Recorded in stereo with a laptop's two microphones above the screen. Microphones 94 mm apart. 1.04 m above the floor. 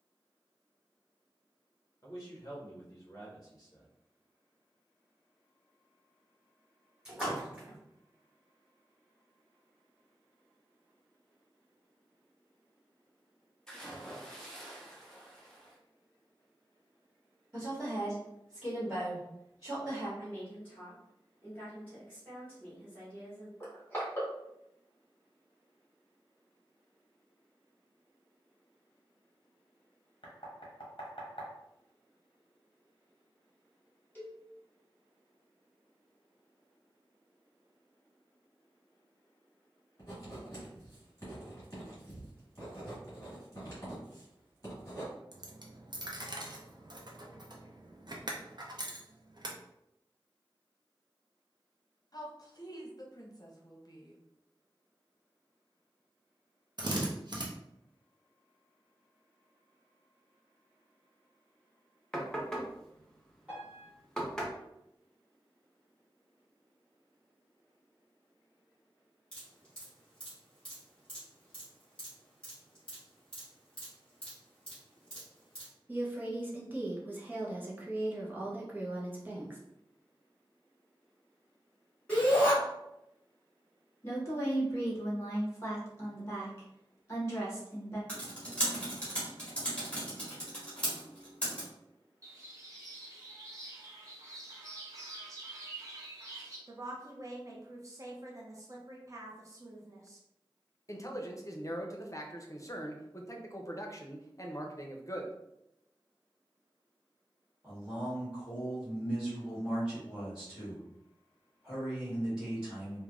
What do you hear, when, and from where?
2.0 s a man speaking: 40° left (ahead or behind), 0.9 m
7.0 s a splash: 10° right (ahead or behind), 1.9 m
13.7 s a splash: 5° left (ahead or behind), 0.5 m
17.5 s a woman speaking: 15° right (ahead or behind), 1.3 m
20.2 s a woman speaking: 20° left (ahead or behind), 1.2 m
23.6 s crushing: 25° left (ahead or behind), 1.3 m
30.2 s knocking: 65° left (ahead or behind), 0.7 m
34.1 s a cowbell: 20° left (ahead or behind), 1.0 m
40.0 s writing: 35° left (ahead or behind), 1.6 m
45.3 s a dropped coin: 50° right (ahead or behind), 0.5 m
52.1 s a woman speaking: 45° left (ahead or behind), 0.7 m
56.8 s a drill: 55° right (ahead or behind), 0.5 m
62.1 s knocking: 10° left (ahead or behind), 0.7 m
63.5 s a piano: 15° right (ahead or behind), 1.1 m
69.3 s dripping: 10° left (ahead or behind), 1.2 m
75.9 s a woman speaking: 20° right (ahead or behind), 0.6 m
82.1 s a shout: 10° left (ahead or behind), 1.5 m
84.0 s a woman speaking: 30° left (ahead or behind), 1.0 m
88.1 s typing on a keyboard: 10° left (ahead or behind), 1.0 m
92.2 s a bird: 35° right (ahead or behind), 0.5 m
96.7 s a woman speaking: 35° right (ahead or behind), 0.6 m
100.9 s a man speaking: 35° left (ahead or behind), 0.5 m
107.6 s a man speaking: 10° right (ahead or behind), 1.4 m